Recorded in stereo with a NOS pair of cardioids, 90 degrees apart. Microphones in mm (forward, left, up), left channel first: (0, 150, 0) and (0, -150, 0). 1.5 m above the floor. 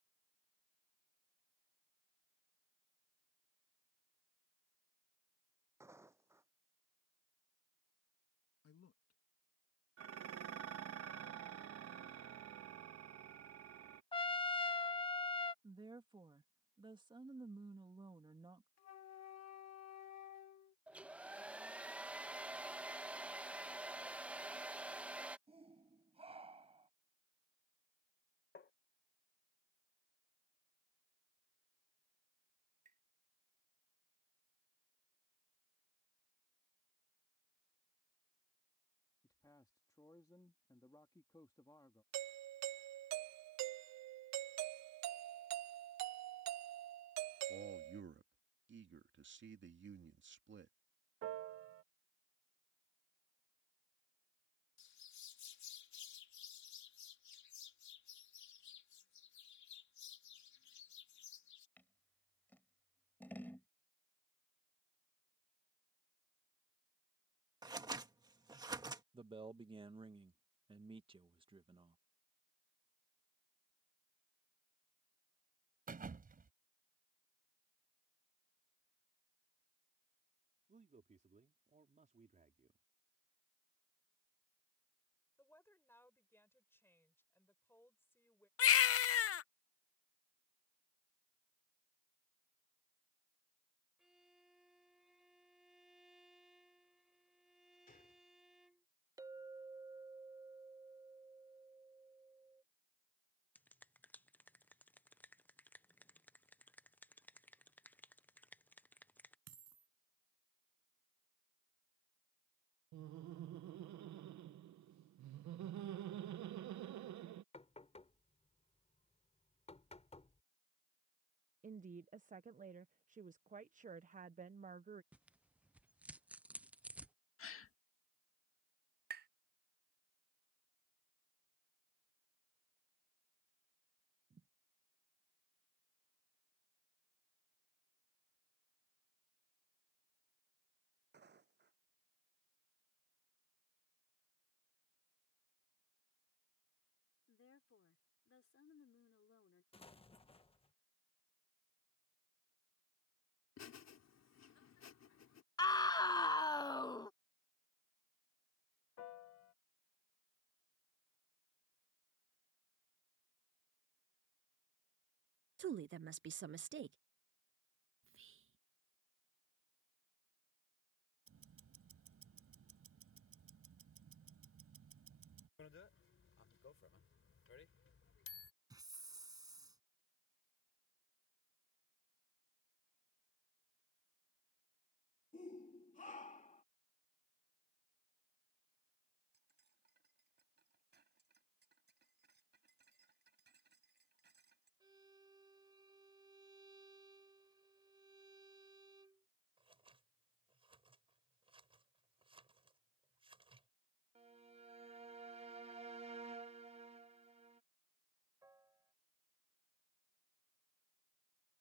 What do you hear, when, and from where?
5.8 s footsteps: 10° right
8.6 s a man speaking: 55° left
10.0 s dishes clattering: 55° right
14.1 s a trumpet: 15° left
15.6 s a woman speaking: 15° right
18.8 s a flute: 65° left
20.9 s a hair dryer: 5° right
25.5 s a shout: 20° right
28.6 s tapping: 35° left
32.9 s tapping: 25° right
39.2 s a man speaking: 10° left
42.1 s a doorbell: 65° right
47.5 s a man speaking: 40° right
51.2 s a piano: 50° right
54.8 s a bird: 70° left
61.8 s scissors: 5° left
67.6 s scissors: 15° right
69.1 s a man speaking: 15° right
75.9 s a thud: 30° right
80.7 s a man speaking: 25° right
85.4 s a woman speaking: 5° left
88.6 s a baby crying: 50° left
94.0 s a violin: straight ahead
97.9 s a gunshot: 30° left
99.2 s a clink: 10° right
103.5 s a finger snap: 5° left
109.5 s a dropped coin: 60° right
112.9 s laughter: 70° right
117.5 s knocking: 20° left
121.6 s a woman speaking: 25° right
125.1 s tearing paper: 5° right
127.4 s a gasp: 50° left
129.1 s tapping: 35° right
134.3 s a thud: 30° right
141.1 s footsteps: 35° right
147.3 s a woman speaking: 50° left
149.7 s an explosion: 20° left
153.6 s laughter: 60° left
155.6 s a scream: 15° left
159.0 s a piano: 65° left
165.6 s a woman speaking: 40° right
168.0 s whispering: 45° right
171.3 s ticking: 50° right
175.6 s a bicycle bell: 45° left
178.7 s a hiss: 10° right
185.3 s a shout: 25° left
189.3 s cutlery clinking: 35° right
194.8 s a violin: 15° right
199.6 s scissors: 20° right
204.2 s a violin: 20° right
208.4 s a piano: 10° right